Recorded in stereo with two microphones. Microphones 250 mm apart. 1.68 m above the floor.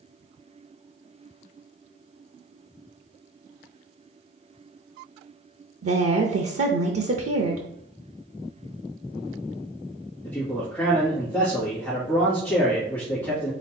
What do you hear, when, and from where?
5.8 s a woman speaking: 65° right (ahead or behind), 0.6 m
10.2 s a man speaking: 10° left (ahead or behind), 1.8 m